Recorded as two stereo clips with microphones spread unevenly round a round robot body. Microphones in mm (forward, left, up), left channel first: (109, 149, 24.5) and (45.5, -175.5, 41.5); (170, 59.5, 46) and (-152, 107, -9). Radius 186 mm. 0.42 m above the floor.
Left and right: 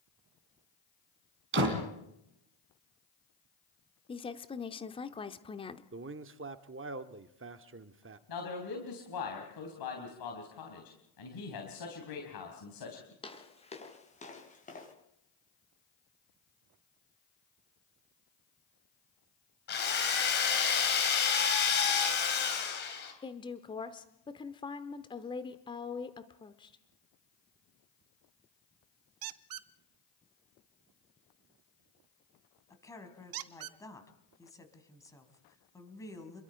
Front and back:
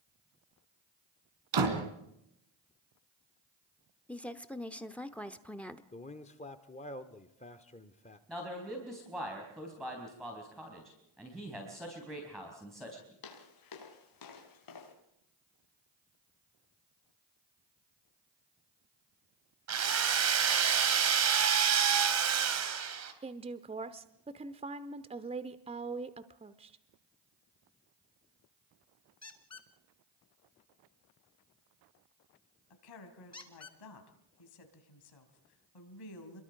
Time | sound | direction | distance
1.5 | a door slam | 160° right | 3.5 m
4.1 | a woman speaking | 100° left | 0.9 m
5.9 | a man speaking | 80° right | 1.0 m
8.3 | a man speaking | 85° left | 4 m
13.2 | footsteps | 5° left | 5 m
19.7 | a drill | 140° left | 3 m
23.2 | a woman speaking | 135° left | 0.8 m
29.2 | a squeak | 85° right | 0.8 m
32.7 | a woman speaking | straight ahead | 4 m